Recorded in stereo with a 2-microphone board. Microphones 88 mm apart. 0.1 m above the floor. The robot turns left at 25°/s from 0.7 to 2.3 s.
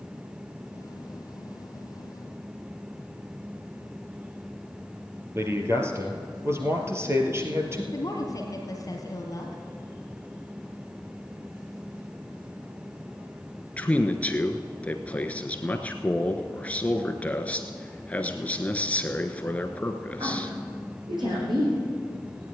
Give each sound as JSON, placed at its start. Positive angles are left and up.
{"t": 5.3, "sound": "a man speaking", "side_deg": -30, "distance_m": 2.0}
{"t": 7.9, "sound": "a woman speaking", "side_deg": 45, "distance_m": 3.0}
{"t": 13.8, "sound": "a man speaking", "side_deg": 15, "distance_m": 1.2}
{"t": 20.2, "sound": "a woman speaking", "side_deg": -60, "distance_m": 6.5}